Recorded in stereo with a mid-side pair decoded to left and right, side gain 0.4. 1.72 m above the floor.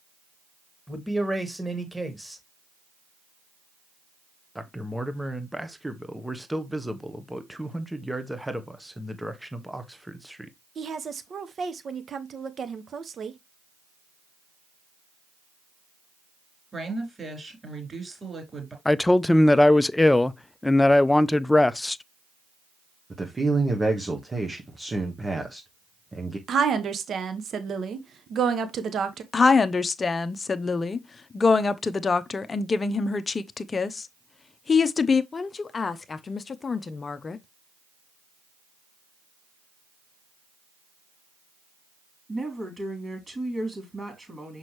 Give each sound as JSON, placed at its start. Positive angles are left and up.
{"t": 0.9, "sound": "a man speaking", "azimuth_deg": -5, "distance_m": 2.5}
{"t": 4.5, "sound": "a man speaking", "azimuth_deg": -5, "distance_m": 1.1}
{"t": 10.8, "sound": "a woman speaking", "azimuth_deg": -50, "distance_m": 1.2}
{"t": 16.7, "sound": "a woman speaking", "azimuth_deg": -30, "distance_m": 4.5}
{"t": 18.9, "sound": "a man speaking", "azimuth_deg": 20, "distance_m": 0.5}
{"t": 23.1, "sound": "a man speaking", "azimuth_deg": -25, "distance_m": 1.4}
{"t": 26.5, "sound": "a woman speaking", "azimuth_deg": -60, "distance_m": 1.4}
{"t": 29.3, "sound": "a woman speaking", "azimuth_deg": 40, "distance_m": 0.8}
{"t": 35.3, "sound": "a woman speaking", "azimuth_deg": 40, "distance_m": 0.6}
{"t": 42.3, "sound": "a woman speaking", "azimuth_deg": -25, "distance_m": 4.0}